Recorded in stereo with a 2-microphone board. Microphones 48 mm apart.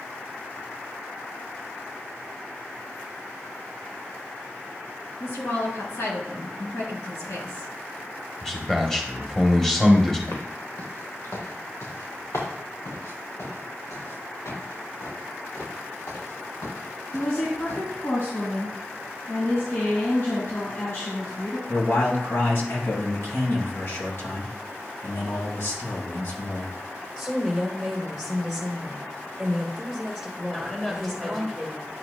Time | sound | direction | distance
5.2 | a woman speaking | 70° left (ahead or behind) | 3.5 m
8.4 | a man speaking | 10° left (ahead or behind) | 1.3 m
10.3 | footsteps | 65° left (ahead or behind) | 2 m
17.1 | a woman speaking | 65° left (ahead or behind) | 2 m
21.7 | a man speaking | 55° left (ahead or behind) | 2.5 m
27.2 | a woman speaking | 5° right (ahead or behind) | 1.3 m
30.5 | a woman speaking | 10° left (ahead or behind) | 1.5 m